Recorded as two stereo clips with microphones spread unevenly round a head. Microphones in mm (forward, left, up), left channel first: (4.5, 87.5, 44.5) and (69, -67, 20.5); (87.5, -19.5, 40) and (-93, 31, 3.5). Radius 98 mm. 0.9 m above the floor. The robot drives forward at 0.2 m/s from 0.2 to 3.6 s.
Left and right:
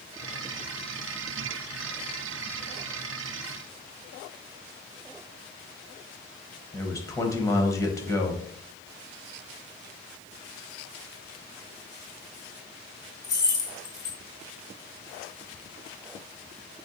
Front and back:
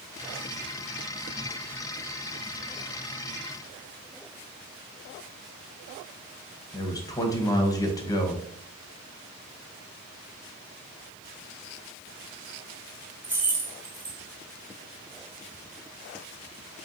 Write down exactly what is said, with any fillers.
There was twenty miles yet to go.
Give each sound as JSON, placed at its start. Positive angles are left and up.
{"t": 6.7, "sound": "a man speaking", "azimuth_deg": 55, "distance_m": 0.9}
{"t": 13.2, "sound": "keys jangling", "azimuth_deg": 85, "distance_m": 1.1}